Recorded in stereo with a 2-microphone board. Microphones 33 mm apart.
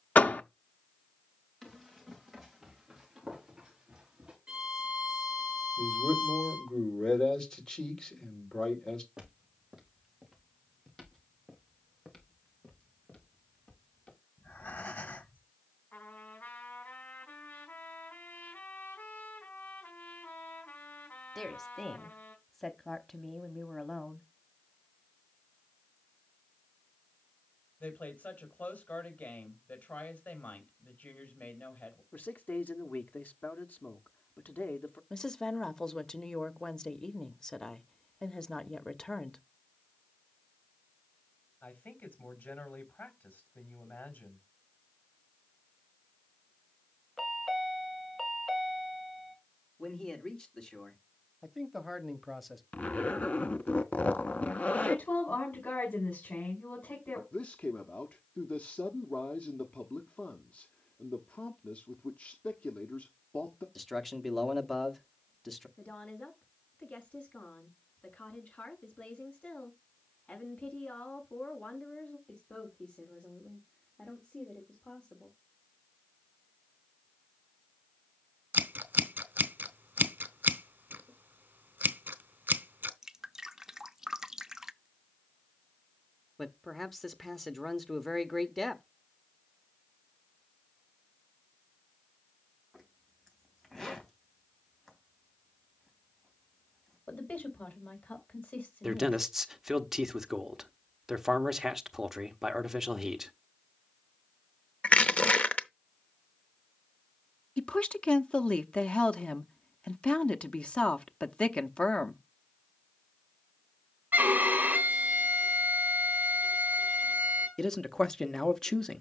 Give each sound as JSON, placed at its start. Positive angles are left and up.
{"t": 0.1, "sound": "a door slam", "side_deg": 55, "distance_m": 0.7}
{"t": 1.6, "sound": "running footsteps", "side_deg": 10, "distance_m": 4.5}
{"t": 4.5, "sound": "a violin", "side_deg": -20, "distance_m": 4.0}
{"t": 5.8, "sound": "a man speaking", "side_deg": 25, "distance_m": 2.5}
{"t": 9.2, "sound": "footsteps", "side_deg": -15, "distance_m": 4.5}
{"t": 14.4, "sound": "breathing", "side_deg": 65, "distance_m": 2.0}
{"t": 15.9, "sound": "a trumpet", "side_deg": 70, "distance_m": 4.0}
{"t": 21.4, "sound": "a woman speaking", "side_deg": 15, "distance_m": 0.9}
{"t": 27.8, "sound": "a woman speaking", "side_deg": 70, "distance_m": 3.5}
{"t": 32.1, "sound": "a man speaking", "side_deg": 55, "distance_m": 1.0}
{"t": 35.1, "sound": "a woman speaking", "side_deg": 15, "distance_m": 0.8}
{"t": 41.6, "sound": "a man speaking", "side_deg": 65, "distance_m": 3.5}
{"t": 47.2, "sound": "a chime", "side_deg": 10, "distance_m": 1.1}
{"t": 49.8, "sound": "a man speaking", "side_deg": 25, "distance_m": 1.9}
{"t": 51.4, "sound": "a man speaking", "side_deg": -5, "distance_m": 0.8}
{"t": 52.7, "sound": "a zipper", "side_deg": 55, "distance_m": 0.9}
{"t": 54.8, "sound": "a woman speaking", "side_deg": 80, "distance_m": 4.0}
{"t": 57.3, "sound": "a man speaking", "side_deg": 45, "distance_m": 0.9}
{"t": 63.8, "sound": "a man speaking", "side_deg": 5, "distance_m": 1.0}
{"t": 65.8, "sound": "a woman speaking", "side_deg": 55, "distance_m": 5.5}
{"t": 72.3, "sound": "a woman speaking", "side_deg": 35, "distance_m": 2.0}
{"t": 78.5, "sound": "scissors", "side_deg": -85, "distance_m": 1.1}
{"t": 83.0, "sound": "dripping", "side_deg": -15, "distance_m": 0.6}
{"t": 86.4, "sound": "a man speaking", "side_deg": 5, "distance_m": 0.6}
{"t": 92.7, "sound": "a zipper", "side_deg": 15, "distance_m": 3.5}
{"t": 97.1, "sound": "a woman speaking", "side_deg": 60, "distance_m": 3.5}
{"t": 98.8, "sound": "a man speaking", "side_deg": -10, "distance_m": 1.0}
{"t": 104.8, "sound": "crushing", "side_deg": 45, "distance_m": 0.7}
{"t": 107.6, "sound": "a woman speaking", "side_deg": 35, "distance_m": 0.7}
{"t": 114.1, "sound": "a violin", "side_deg": -60, "distance_m": 2.0}
{"t": 117.6, "sound": "a man speaking", "side_deg": 15, "distance_m": 0.7}